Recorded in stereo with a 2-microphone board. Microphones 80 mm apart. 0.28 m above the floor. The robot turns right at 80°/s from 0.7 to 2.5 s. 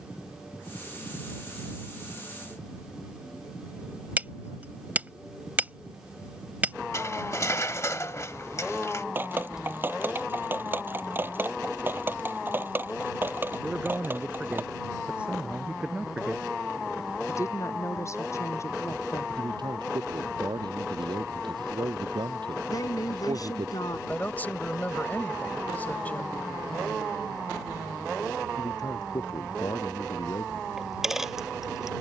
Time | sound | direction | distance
4.2 | hammering | 20° right (ahead or behind) | ?
6.9 | cutlery clinking | 40° left (ahead or behind) | ?
9.2 | dripping | 25° right (ahead or behind) | ?
13.6 | a man speaking | 15° right (ahead or behind) | ?
17.3 | a woman speaking | 40° left (ahead or behind) | ?
19.4 | a man speaking | 75° right (ahead or behind) | ?
22.7 | a woman speaking | 55° left (ahead or behind) | ?
24.1 | a woman speaking | 20° left (ahead or behind) | ?
28.6 | a man speaking | 55° left (ahead or behind) | ?
30.8 | a dropped coin | 5° right (ahead or behind) | ?